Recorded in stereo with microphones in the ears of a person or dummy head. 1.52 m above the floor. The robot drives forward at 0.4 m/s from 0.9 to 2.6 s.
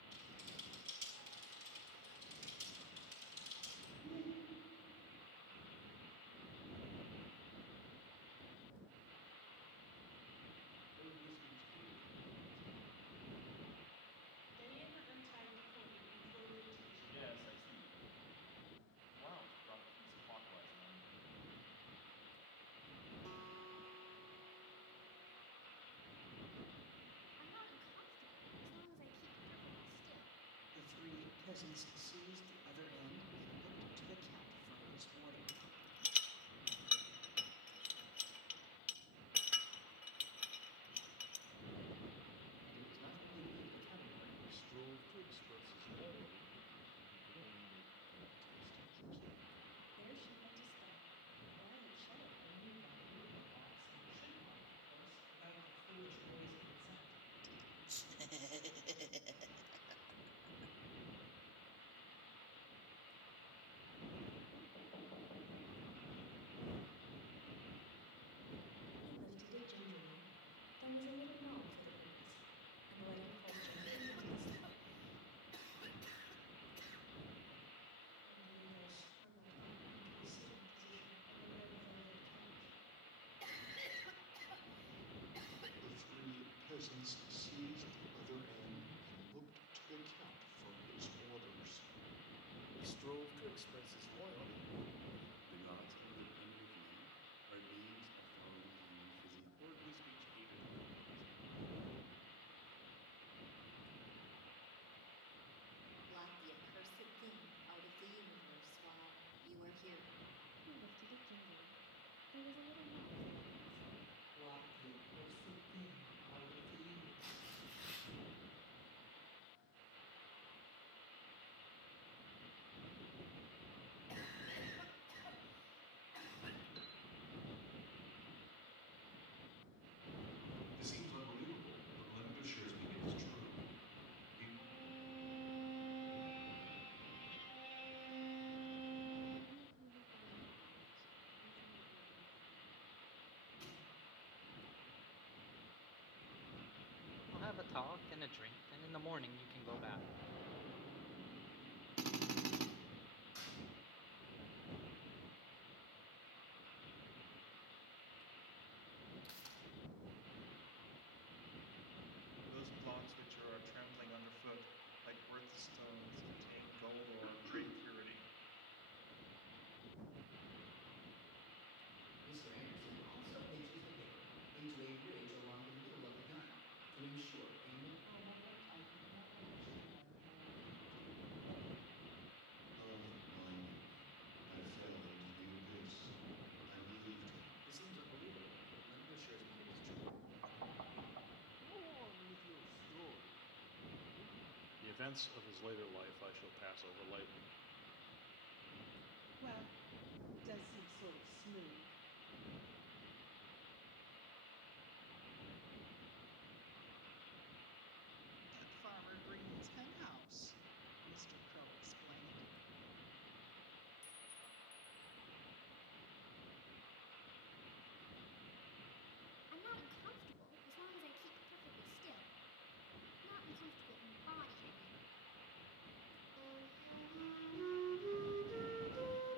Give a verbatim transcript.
Yes, I see. Wow, it's clockwise, man. I'm not uncomfortable as long as I keep perfectly still. The three peasants seized the other end and looked to the cat for its order. And it was not only the category strove to express his own. There she went to stay. While the shadow of the moonlight moved the box and the shrimp off, of course, without the foolish boys' consent. He lifted it gingerly. There was a little knob for the breeze, and let him fall gently into the sleep. Peasants seized the other end and looked to the cat for his orders. He strove to express his loyalty, did not live under him by means of following him physique or his speech even. Blot the accursed thing out of the universe while you are here. He lifted it gingerly. There was a little knob for the breeze. Blot the accursed thing out of the universe. This seems unbelievable, but Linda assures me it is true. People... Have a talk and a drink, and in the morning you can go back. Those blocks which are trembling underfoot, like worthless stones, contain gold or great purity. Mister Anderson also pitches the gate into a ridge along the middle of the gun to ensure a uniform type of mine. I fell into the abyss. I believed. It seems unbelievable, but Linda assures me it is true. Go on with your story. The events of his later life I shall pass over lightly. Well, does seem sort of smooth. Farmer Green's hen house, Mister Crow explained. I'm not uncomfortable as long as I keep perfectly still. Not uncomfortable in body, I mean.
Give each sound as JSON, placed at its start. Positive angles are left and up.
{"t": 0.1, "sound": "typing on a keyboard", "side_deg": -70, "distance_m": 4.5}
{"t": 4.0, "sound": "a shout", "side_deg": 10, "distance_m": 0.8}
{"t": 11.0, "sound": "a man speaking", "side_deg": -30, "distance_m": 4.5}
{"t": 14.6, "sound": "a woman speaking", "side_deg": 0, "distance_m": 8.0}
{"t": 17.1, "sound": "a man speaking", "side_deg": 20, "distance_m": 1.8}
{"t": 23.2, "sound": "a guitar", "side_deg": -80, "distance_m": 1.5}
{"t": 27.4, "sound": "a woman speaking", "side_deg": -70, "distance_m": 2.0}
{"t": 30.7, "sound": "a man speaking", "side_deg": -65, "distance_m": 3.0}
{"t": 35.5, "sound": "a rattle", "side_deg": -5, "distance_m": 0.6}
{"t": 42.7, "sound": "a man speaking", "side_deg": -75, "distance_m": 4.5}
{"t": 44.4, "sound": "a man speaking", "side_deg": -20, "distance_m": 0.6}
{"t": 50.0, "sound": "a woman speaking", "side_deg": -45, "distance_m": 3.0}
{"t": 52.4, "sound": "a woman speaking", "side_deg": -40, "distance_m": 6.5}
{"t": 57.4, "sound": "laughter", "side_deg": -35, "distance_m": 0.8}
{"t": 64.5, "sound": "knocking", "side_deg": 20, "distance_m": 1.5}
{"t": 69.0, "sound": "a woman speaking", "side_deg": -75, "distance_m": 4.5}
{"t": 73.5, "sound": "a cough", "side_deg": -80, "distance_m": 2.5}
{"t": 78.2, "sound": "a woman speaking", "side_deg": -50, "distance_m": 9.0}
{"t": 83.4, "sound": "a cough", "side_deg": -70, "distance_m": 1.8}
{"t": 85.8, "sound": "a man speaking", "side_deg": -85, "distance_m": 3.5}
{"t": 92.8, "sound": "a man speaking", "side_deg": 5, "distance_m": 1.1}
{"t": 95.4, "sound": "a man speaking", "side_deg": -75, "distance_m": 1.9}
{"t": 99.6, "sound": "a man speaking", "side_deg": -70, "distance_m": 1.3}
{"t": 106.1, "sound": "a woman speaking", "side_deg": -80, "distance_m": 3.5}
{"t": 110.7, "sound": "a woman speaking", "side_deg": -70, "distance_m": 0.8}
{"t": 114.4, "sound": "a woman speaking", "side_deg": 30, "distance_m": 5.5}
{"t": 117.2, "sound": "tearing paper", "side_deg": 5, "distance_m": 6.0}
{"t": 124.1, "sound": "a cough", "side_deg": 10, "distance_m": 4.0}
{"t": 126.8, "sound": "a piano", "side_deg": -85, "distance_m": 4.5}
{"t": 130.8, "sound": "a man speaking", "side_deg": -80, "distance_m": 7.0}
{"t": 134.6, "sound": "a violin", "side_deg": -75, "distance_m": 3.0}
{"t": 139.5, "sound": "a woman speaking", "side_deg": -35, "distance_m": 0.9}
{"t": 143.6, "sound": "a thud", "side_deg": -60, "distance_m": 6.0}
{"t": 147.3, "sound": "a man speaking", "side_deg": 5, "distance_m": 0.7}
{"t": 149.7, "sound": "an explosion", "side_deg": 15, "distance_m": 6.0}
{"t": 152.0, "sound": "a drill", "side_deg": -90, "distance_m": 1.2}
{"t": 153.3, "sound": "a clap", "side_deg": -60, "distance_m": 6.5}
{"t": 159.2, "sound": "a pop", "side_deg": -45, "distance_m": 3.5}
{"t": 162.5, "sound": "a man speaking", "side_deg": -60, "distance_m": 1.4}
{"t": 167.2, "sound": "throat clearing", "side_deg": -20, "distance_m": 2.0}
{"t": 172.2, "sound": "a man speaking", "side_deg": -15, "distance_m": 6.0}
{"t": 178.0, "sound": "a woman speaking", "side_deg": -35, "distance_m": 2.0}
{"t": 182.7, "sound": "a man speaking", "side_deg": -50, "distance_m": 8.0}
{"t": 187.7, "sound": "a man speaking", "side_deg": -80, "distance_m": 5.0}
{"t": 190.1, "sound": "knocking", "side_deg": -65, "distance_m": 1.4}
{"t": 191.6, "sound": "a man speaking", "side_deg": -5, "distance_m": 0.7}
{"t": 194.8, "sound": "a man speaking", "side_deg": -15, "distance_m": 0.7}
{"t": 199.4, "sound": "a woman speaking", "side_deg": -35, "distance_m": 0.8}
{"t": 208.5, "sound": "a woman speaking", "side_deg": -70, "distance_m": 1.0}
{"t": 214.0, "sound": "a clink", "side_deg": -5, "distance_m": 4.0}
{"t": 219.5, "sound": "a woman speaking", "side_deg": 45, "distance_m": 1.1}
{"t": 226.4, "sound": "a flute", "side_deg": -90, "distance_m": 4.0}